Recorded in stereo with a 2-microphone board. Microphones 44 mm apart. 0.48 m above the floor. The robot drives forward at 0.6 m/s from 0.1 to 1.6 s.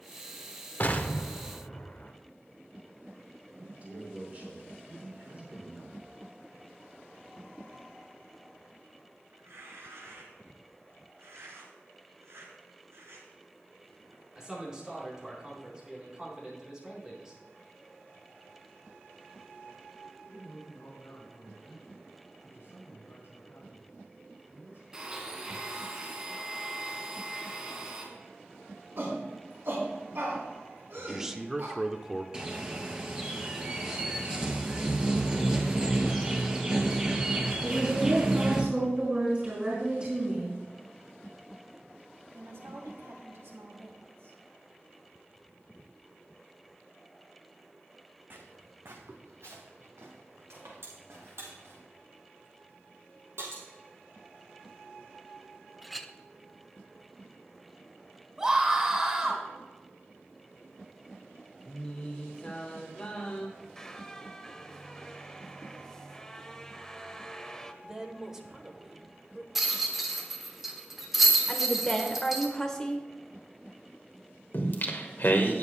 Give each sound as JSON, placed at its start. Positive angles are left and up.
{"t": 0.8, "sound": "an explosion", "side_deg": 45, "distance_m": 0.8}
{"t": 3.5, "sound": "a man speaking", "side_deg": -35, "distance_m": 4.5}
{"t": 9.3, "sound": "tearing paper", "side_deg": -85, "distance_m": 2.5}
{"t": 14.3, "sound": "a man speaking", "side_deg": -15, "distance_m": 4.0}
{"t": 20.3, "sound": "a man speaking", "side_deg": 55, "distance_m": 5.0}
{"t": 24.9, "sound": "a blender", "side_deg": -20, "distance_m": 3.5}
{"t": 29.0, "sound": "a shout", "side_deg": -60, "distance_m": 3.5}
{"t": 31.0, "sound": "a man speaking", "side_deg": -10, "distance_m": 0.9}
{"t": 32.3, "sound": "a bird", "side_deg": -20, "distance_m": 1.7}
{"t": 37.6, "sound": "a woman speaking", "side_deg": -25, "distance_m": 4.0}
{"t": 42.3, "sound": "a woman speaking", "side_deg": -70, "distance_m": 2.5}
{"t": 48.3, "sound": "footsteps", "side_deg": -50, "distance_m": 1.4}
{"t": 50.8, "sound": "a crack", "side_deg": -80, "distance_m": 4.0}
{"t": 55.8, "sound": "a clink", "side_deg": 0, "distance_m": 0.6}
{"t": 58.4, "sound": "a scream", "side_deg": -20, "distance_m": 3.5}
{"t": 61.6, "sound": "singing", "side_deg": 20, "distance_m": 3.0}
{"t": 63.6, "sound": "a squeak", "side_deg": 15, "distance_m": 0.6}
{"t": 67.8, "sound": "a woman speaking", "side_deg": -15, "distance_m": 1.3}
{"t": 69.5, "sound": "a rattle", "side_deg": -5, "distance_m": 1.5}
{"t": 71.5, "sound": "a woman speaking", "side_deg": 10, "distance_m": 1.2}
{"t": 74.5, "sound": "singing", "side_deg": 50, "distance_m": 1.3}